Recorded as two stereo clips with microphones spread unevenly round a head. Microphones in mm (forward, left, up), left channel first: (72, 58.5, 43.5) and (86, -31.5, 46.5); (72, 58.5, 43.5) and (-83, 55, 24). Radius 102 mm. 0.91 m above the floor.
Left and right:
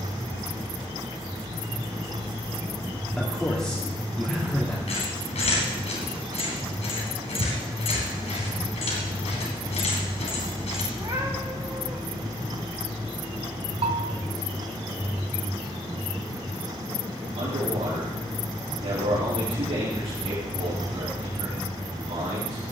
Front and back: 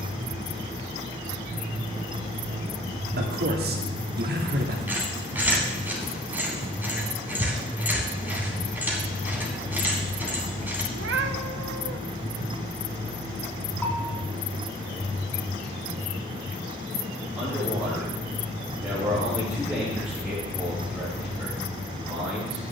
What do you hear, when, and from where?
3.2 s a man speaking: 175° right, 2 m
4.9 s a squeak: 100° left, 3 m
10.9 s a cat meowing: 155° right, 0.7 m
13.8 s a bell: 80° right, 1.1 m
17.4 s a man speaking: 95° right, 3 m